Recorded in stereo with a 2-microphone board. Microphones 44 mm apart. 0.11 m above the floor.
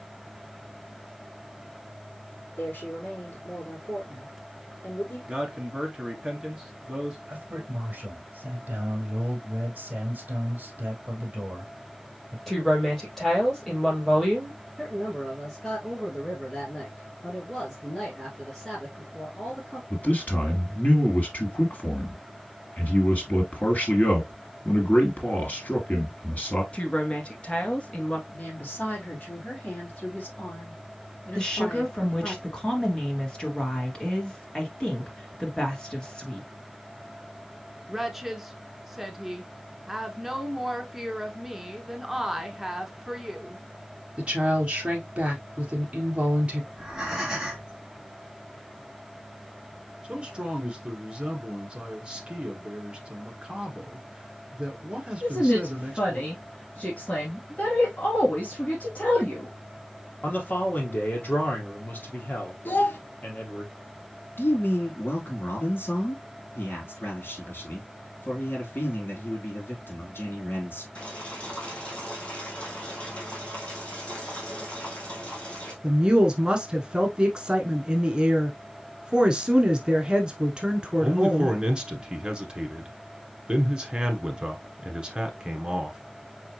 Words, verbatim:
There she remained, more than a fortnight, and with the God convert to repentance those. Cuthbert Marshall sat down on the old red sandstone step of the door. Two romantic tales in one volume. A certain number of us got over the river that night, but it was the night after the Sabbath before all the company. But this time Numa was too quick for him, and he was but partially up when a great paw struck him in the side. Two romantic tales in one. The man beside her drew her hand through his arm. The sugar from which the common name is derived is, I think, the best of sweet. Wretches, said he, have no more fear of me than I have for you. The child shrank back with an involuntary. So strong is the resemblance Ioskia bears to Macabo that what has Isn't been said... Isn't it funny, she exclaimed, that I always forget to tell you. On the following day, a drawing room was to be held, and Edward... Do you mean Welcome Robin's song? He asked rather sheepishly, for he had a feeling that he would be the victim of Jenny Wren's. The mules must have felt the excitement in the air, for as soon as their heads were turned toward Only home... Only for an instant he hesitated. Then his hand went up, and his hat came off.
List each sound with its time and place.
2.6 s a woman speaking: 45° left (ahead or behind), 3.5 m
5.3 s a man speaking: 10° right (ahead or behind), 1.6 m
7.3 s a man speaking: 40° right (ahead or behind), 3 m
12.5 s a woman speaking: 5° left (ahead or behind), 4 m
14.8 s a man speaking: 5° left (ahead or behind), 2 m
19.9 s a man speaking: 40° left (ahead or behind), 2 m
26.7 s a woman speaking: 30° left (ahead or behind), 1.3 m
28.3 s a woman speaking: 35° left (ahead or behind), 4 m
31.4 s a woman speaking: 20° left (ahead or behind), 1.8 m
37.9 s a woman speaking: 5° right (ahead or behind), 1.1 m
44.2 s a woman speaking: 30° right (ahead or behind), 2.5 m
46.7 s breathing: 15° right (ahead or behind), 2.0 m
50.0 s a man speaking: 20° right (ahead or behind), 1.4 m
55.2 s a woman speaking: 40° left (ahead or behind), 2.5 m
60.2 s a man speaking: 45° left (ahead or behind), 2.5 m
62.6 s a child speaking: 50° left (ahead or behind), 1.2 m
64.4 s a man speaking: 60° left (ahead or behind), 3.5 m
71.0 s boiling: 25° left (ahead or behind), 2.5 m
75.8 s a woman speaking: 20° right (ahead or behind), 1.1 m
81.0 s a man speaking: 20° right (ahead or behind), 1.1 m